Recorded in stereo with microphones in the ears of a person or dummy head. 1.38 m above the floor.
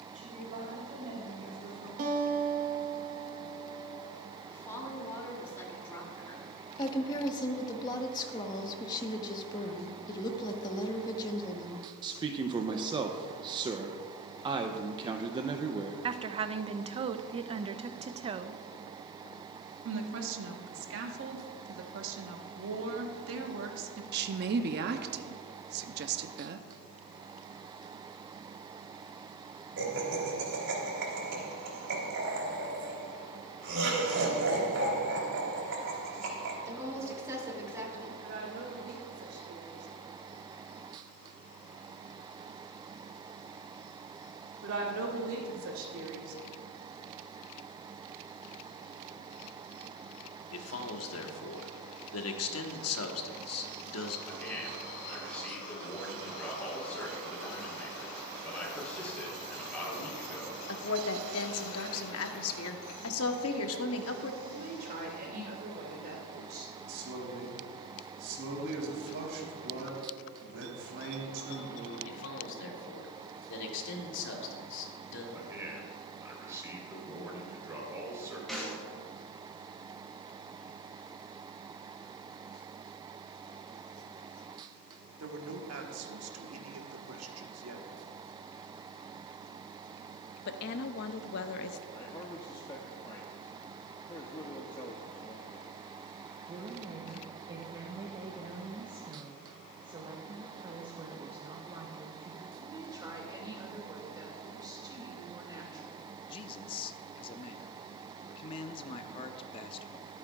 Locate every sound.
0.1 s a woman speaking: 30° right (ahead or behind), 5 m
2.0 s a guitar: 50° right (ahead or behind), 1.3 m
4.5 s a woman speaking: 10° left (ahead or behind), 2.5 m
6.8 s a woman speaking: 20° left (ahead or behind), 1.1 m
12.0 s a man speaking: 25° right (ahead or behind), 0.6 m
16.0 s a woman speaking: 25° right (ahead or behind), 0.6 m
19.9 s a woman speaking: 80° right, 1.4 m
24.1 s a woman speaking: 55° right (ahead or behind), 0.6 m
29.8 s laughter: 80° right, 3.5 m
36.6 s a woman speaking: 20° right (ahead or behind), 2.5 m
38.2 s a woman speaking: 50° right (ahead or behind), 2.5 m
44.6 s a woman speaking: 70° right (ahead or behind), 2 m
50.5 s a man speaking: 80° left, 1.3 m
54.3 s a man speaking: 5° left (ahead or behind), 4 m
60.7 s a woman speaking: 70° left (ahead or behind), 1.1 m
64.4 s a woman speaking: 45° right (ahead or behind), 2.5 m
66.8 s a man speaking: 75° right (ahead or behind), 4 m
72.0 s a man speaking: 65° left (ahead or behind), 2.5 m
75.3 s a man speaking: 20° right (ahead or behind), 4 m
78.5 s a snare drum: 10° left (ahead or behind), 3.5 m
85.2 s a man speaking: 80° right, 1.5 m
90.5 s a woman speaking: 60° left (ahead or behind), 0.6 m
91.9 s a man speaking: 30° left (ahead or behind), 0.9 m
96.5 s a woman speaking: 20° right (ahead or behind), 0.8 m
102.6 s a woman speaking: 15° right (ahead or behind), 2 m
106.3 s a man speaking: 30° left (ahead or behind), 0.7 m